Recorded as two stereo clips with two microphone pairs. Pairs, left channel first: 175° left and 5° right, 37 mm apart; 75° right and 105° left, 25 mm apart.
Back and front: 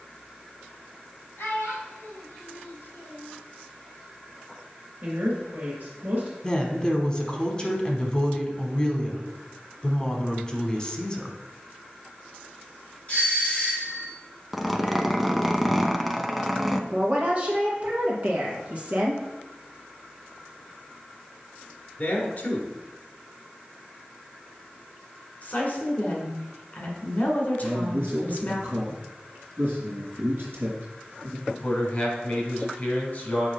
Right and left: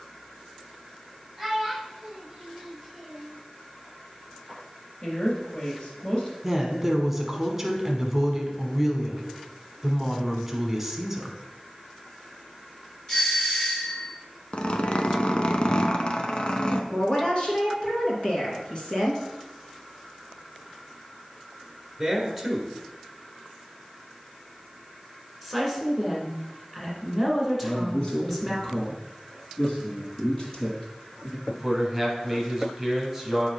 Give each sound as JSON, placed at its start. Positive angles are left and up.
{"t": 1.4, "sound": "a child speaking", "azimuth_deg": -160, "distance_m": 3.0}
{"t": 5.0, "sound": "a woman speaking", "azimuth_deg": -30, "distance_m": 2.5}
{"t": 6.4, "sound": "a woman speaking", "azimuth_deg": 155, "distance_m": 1.0}
{"t": 13.1, "sound": "a doorbell", "azimuth_deg": -135, "distance_m": 3.5}
{"t": 14.5, "sound": "a zipper", "azimuth_deg": -90, "distance_m": 0.6}
{"t": 16.9, "sound": "a woman speaking", "azimuth_deg": -45, "distance_m": 2.0}
{"t": 22.0, "sound": "a man speaking", "azimuth_deg": -165, "distance_m": 1.5}
{"t": 25.4, "sound": "a woman speaking", "azimuth_deg": -160, "distance_m": 1.9}
{"t": 27.6, "sound": "a man speaking", "azimuth_deg": -20, "distance_m": 2.5}
{"t": 31.5, "sound": "a man speaking", "azimuth_deg": 180, "distance_m": 1.8}